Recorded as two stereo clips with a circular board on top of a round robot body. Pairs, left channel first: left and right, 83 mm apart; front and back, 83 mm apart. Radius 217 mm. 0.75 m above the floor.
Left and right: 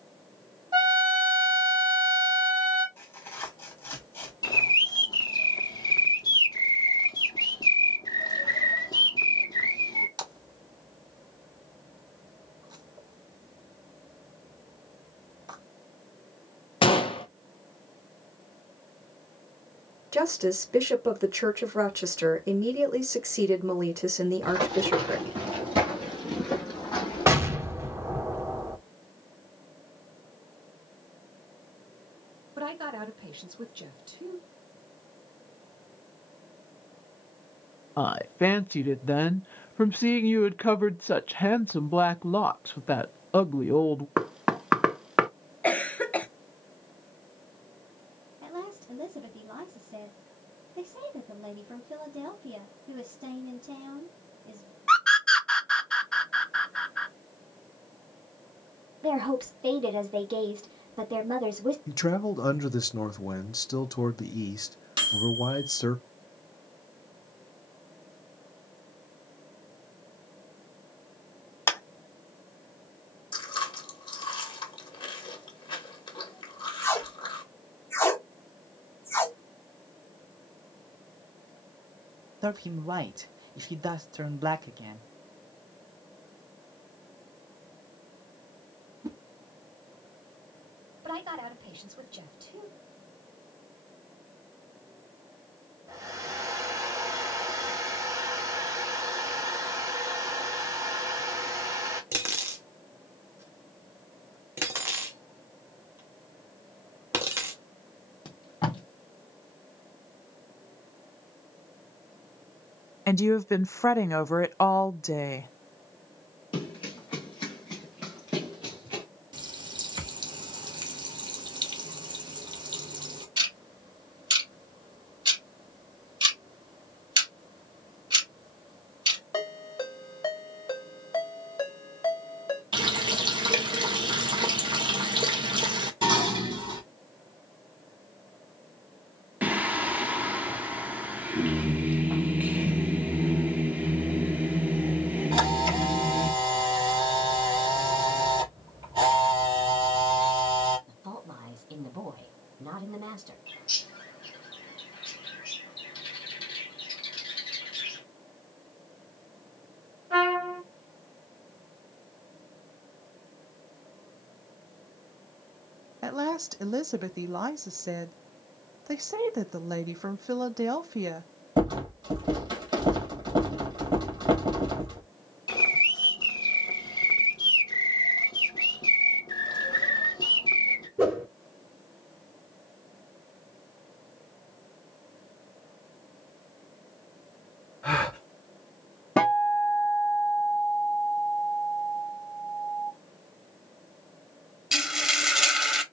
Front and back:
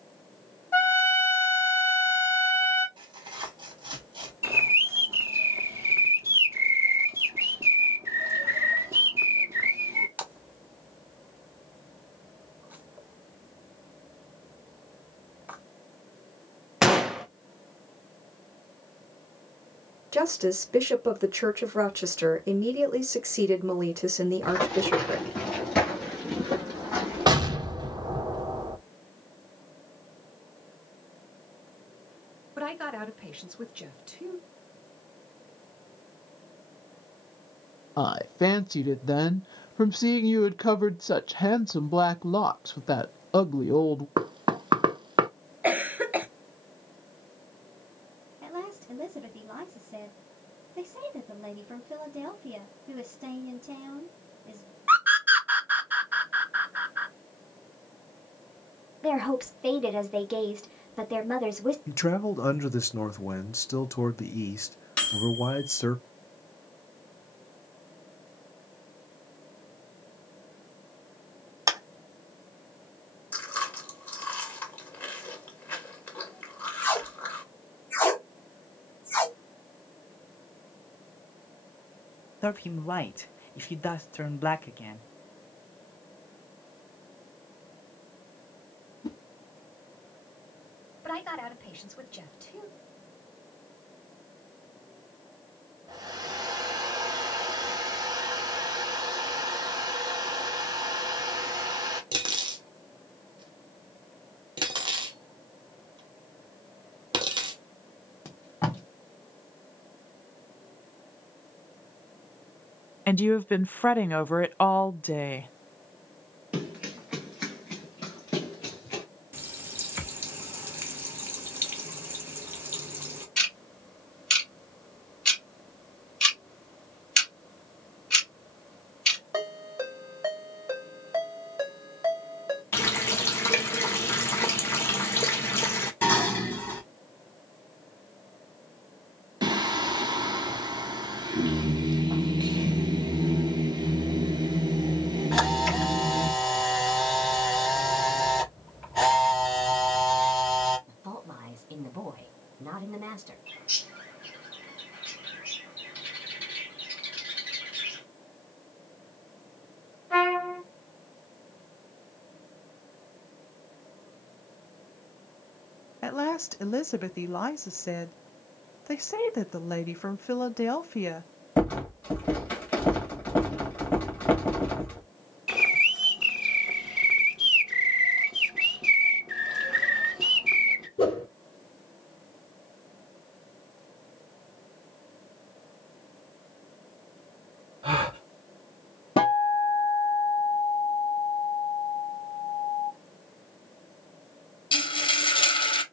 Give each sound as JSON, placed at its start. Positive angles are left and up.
{"t": 0.7, "sound": "a trumpet", "azimuth_deg": -65, "distance_m": 1.6}
{"t": 3.0, "sound": "tearing paper", "azimuth_deg": 155, "distance_m": 1.1}
{"t": 4.4, "sound": "a bird", "azimuth_deg": 125, "distance_m": 1.2}
{"t": 10.2, "sound": "a splash", "azimuth_deg": -115, "distance_m": 1.1}
{"t": 16.8, "sound": "a gunshot", "azimuth_deg": 95, "distance_m": 0.5}
{"t": 20.1, "sound": "a woman speaking", "azimuth_deg": -135, "distance_m": 1.4}
{"t": 24.4, "sound": "running footsteps", "azimuth_deg": -75, "distance_m": 2.0}
{"t": 27.3, "sound": "an explosion", "azimuth_deg": -145, "distance_m": 0.9}
{"t": 32.6, "sound": "a woman speaking", "azimuth_deg": -105, "distance_m": 1.3}
{"t": 38.0, "sound": "a woman speaking", "azimuth_deg": 25, "distance_m": 0.6}
{"t": 44.2, "sound": "knocking", "azimuth_deg": -170, "distance_m": 0.6}
{"t": 45.6, "sound": "a cough", "azimuth_deg": 140, "distance_m": 0.8}
{"t": 48.4, "sound": "a woman speaking", "azimuth_deg": -125, "distance_m": 1.9}
{"t": 54.9, "sound": "a scream", "azimuth_deg": 155, "distance_m": 1.0}
{"t": 59.0, "sound": "a woman speaking", "azimuth_deg": -100, "distance_m": 2.0}
{"t": 61.9, "sound": "a man speaking", "azimuth_deg": 50, "distance_m": 0.8}
{"t": 65.0, "sound": "a microwave", "azimuth_deg": -75, "distance_m": 1.7}
{"t": 71.7, "sound": "a clap", "azimuth_deg": 145, "distance_m": 0.8}
{"t": 73.3, "sound": "chewing", "azimuth_deg": 70, "distance_m": 1.3}
{"t": 76.8, "sound": "tape being pulled", "azimuth_deg": 50, "distance_m": 1.2}
{"t": 82.4, "sound": "a man speaking", "azimuth_deg": -60, "distance_m": 0.9}
{"t": 89.0, "sound": "a whoosh", "azimuth_deg": -40, "distance_m": 0.7}
{"t": 91.0, "sound": "a woman speaking", "azimuth_deg": -80, "distance_m": 2.5}
{"t": 95.9, "sound": "a hair dryer", "azimuth_deg": -140, "distance_m": 1.0}
{"t": 102.1, "sound": "cutlery clinking", "azimuth_deg": -150, "distance_m": 0.6}
{"t": 108.2, "sound": "tape being pulled", "azimuth_deg": 60, "distance_m": 0.7}
{"t": 113.1, "sound": "a woman speaking", "azimuth_deg": 60, "distance_m": 0.5}
{"t": 116.5, "sound": "running footsteps", "azimuth_deg": 105, "distance_m": 1.2}
{"t": 119.3, "sound": "a running tap", "azimuth_deg": -115, "distance_m": 1.1}
{"t": 123.4, "sound": "ticking", "azimuth_deg": -80, "distance_m": 2.5}
{"t": 129.3, "sound": "a ringtone", "azimuth_deg": 125, "distance_m": 1.4}
{"t": 132.7, "sound": "a running tap", "azimuth_deg": -60, "distance_m": 0.5}
{"t": 136.0, "sound": "dishes clattering", "azimuth_deg": -70, "distance_m": 2.5}
{"t": 139.4, "sound": "singing", "azimuth_deg": -160, "distance_m": 0.9}
{"t": 145.3, "sound": "a camera shutter", "azimuth_deg": -90, "distance_m": 2.0}
{"t": 150.9, "sound": "a woman speaking", "azimuth_deg": -120, "distance_m": 1.9}
{"t": 153.5, "sound": "a bird", "azimuth_deg": 110, "distance_m": 0.9}
{"t": 160.1, "sound": "a trumpet", "azimuth_deg": -80, "distance_m": 0.5}
{"t": 166.0, "sound": "a woman speaking", "azimuth_deg": -55, "distance_m": 0.7}
{"t": 171.6, "sound": "a rattle", "azimuth_deg": -70, "distance_m": 2.0}
{"t": 175.5, "sound": "a bird", "azimuth_deg": 100, "distance_m": 1.3}
{"t": 181.0, "sound": "a whoosh", "azimuth_deg": -25, "distance_m": 0.7}
{"t": 187.8, "sound": "a gasp", "azimuth_deg": 165, "distance_m": 0.9}
{"t": 189.2, "sound": "a guitar", "azimuth_deg": 15, "distance_m": 0.5}
{"t": 194.7, "sound": "frying", "azimuth_deg": -5, "distance_m": 0.9}